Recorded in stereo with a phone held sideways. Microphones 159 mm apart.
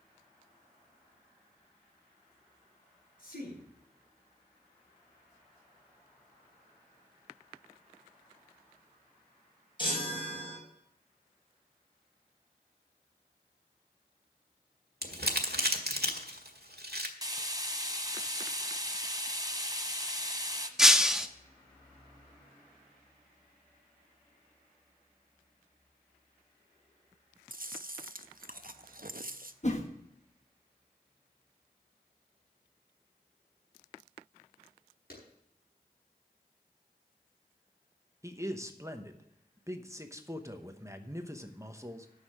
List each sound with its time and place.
3.2 s a man speaking: 60° left (ahead or behind), 7 m
9.8 s a chime: 30° left (ahead or behind), 6 m
15.0 s crumpling: 85° right, 1.5 m
17.2 s frying: 25° right (ahead or behind), 1.1 m
20.8 s breaking glass: 5° right (ahead or behind), 0.7 m
27.5 s chewing: 65° right (ahead or behind), 0.6 m
29.6 s a whoosh: 45° left (ahead or behind), 1.3 m
35.1 s a clap: 75° left (ahead or behind), 5 m
38.2 s a man speaking: 20° right (ahead or behind), 0.9 m